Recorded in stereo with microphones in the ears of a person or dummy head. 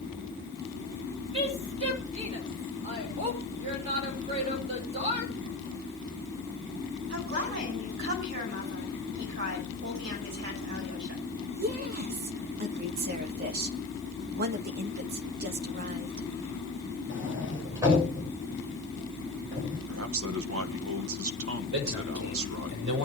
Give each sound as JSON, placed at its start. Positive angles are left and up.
{"t": 1.3, "sound": "a woman speaking", "side_deg": -30, "distance_m": 6.0}
{"t": 7.1, "sound": "a woman speaking", "side_deg": -60, "distance_m": 8.5}
{"t": 11.5, "sound": "a woman speaking", "side_deg": -55, "distance_m": 1.6}
{"t": 17.1, "sound": "a sliding door", "side_deg": -20, "distance_m": 8.0}
{"t": 19.9, "sound": "a man speaking", "side_deg": -75, "distance_m": 1.7}
{"t": 21.7, "sound": "a man speaking", "side_deg": -65, "distance_m": 6.0}